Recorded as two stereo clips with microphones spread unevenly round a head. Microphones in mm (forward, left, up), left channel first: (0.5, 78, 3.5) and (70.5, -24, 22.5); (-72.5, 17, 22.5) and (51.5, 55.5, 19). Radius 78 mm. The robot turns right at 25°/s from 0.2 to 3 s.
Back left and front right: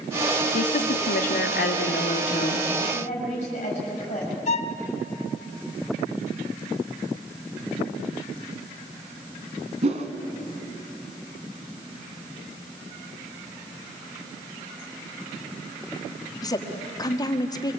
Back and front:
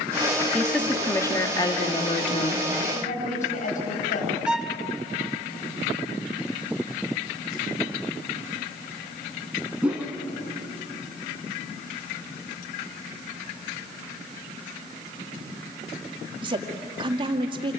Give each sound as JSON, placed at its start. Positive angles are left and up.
{"t": 0.5, "sound": "a woman speaking", "azimuth_deg": 110, "distance_m": 1.9}
{"t": 2.9, "sound": "a woman speaking", "azimuth_deg": 170, "distance_m": 7.0}
{"t": 4.5, "sound": "a violin", "azimuth_deg": 100, "distance_m": 1.5}
{"t": 9.8, "sound": "a whoosh", "azimuth_deg": -65, "distance_m": 1.9}
{"t": 16.4, "sound": "a woman speaking", "azimuth_deg": 65, "distance_m": 2.0}